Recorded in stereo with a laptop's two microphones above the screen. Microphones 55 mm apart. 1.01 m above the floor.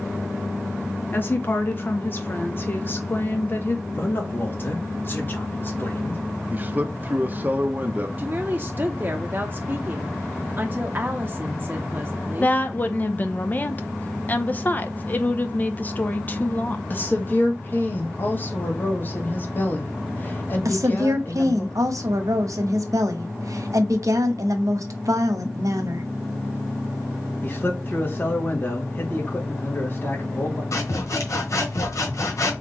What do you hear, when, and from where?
1.1 s a woman speaking: 40° left (ahead or behind), 1.2 m
3.9 s a man speaking: 40° left (ahead or behind), 1.9 m
6.5 s a man speaking: 30° right (ahead or behind), 0.9 m
8.2 s a woman speaking: 30° right (ahead or behind), 0.8 m
12.4 s a woman speaking: 35° left (ahead or behind), 0.7 m
16.9 s a woman speaking: 35° left (ahead or behind), 1.1 m
20.6 s a woman speaking: 75° right (ahead or behind), 1.0 m
27.4 s a man speaking: 40° left (ahead or behind), 1.9 m
30.7 s sawing: 65° left (ahead or behind), 1.7 m